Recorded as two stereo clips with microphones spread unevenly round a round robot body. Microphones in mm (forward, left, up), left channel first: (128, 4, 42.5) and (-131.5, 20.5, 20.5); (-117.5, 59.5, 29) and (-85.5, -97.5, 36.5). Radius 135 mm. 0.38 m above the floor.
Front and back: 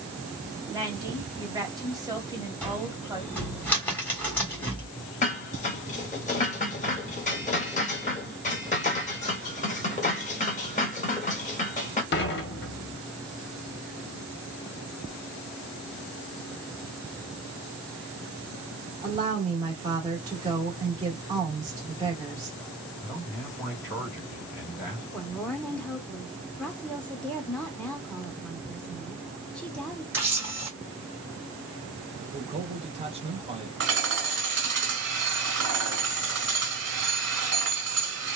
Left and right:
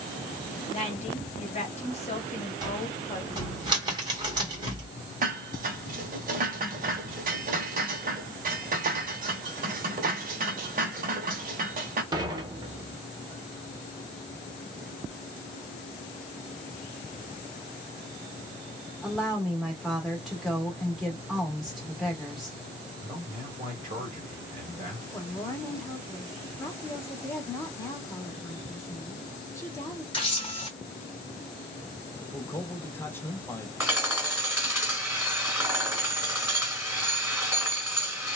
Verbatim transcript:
Landing, he wrapped himself in an old cloak. Allow me, my father, to go and give alms to the beggars. Don't half-like charge you, and that? Forlorn and helpless, Graciosa dared not now call upon Perseus. She doubted. Vulkovo-Detachment five.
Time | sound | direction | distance
0.7 | a woman speaking | 110° left | 1.2 m
2.6 | a cupboard door | 90° right | 1.5 m
5.2 | dishes clattering | 65° right | 0.9 m
12.1 | dishes clattering | 25° right | 0.7 m
19.0 | a woman speaking | 170° right | 1.0 m
23.0 | a man speaking | 95° right | 1.2 m
25.1 | a woman speaking | 90° left | 0.8 m
30.1 | a camera shutter | 110° left | 1.3 m
32.2 | a man speaking | 155° left | 0.8 m
33.8 | hammering | 155° right | 1.6 m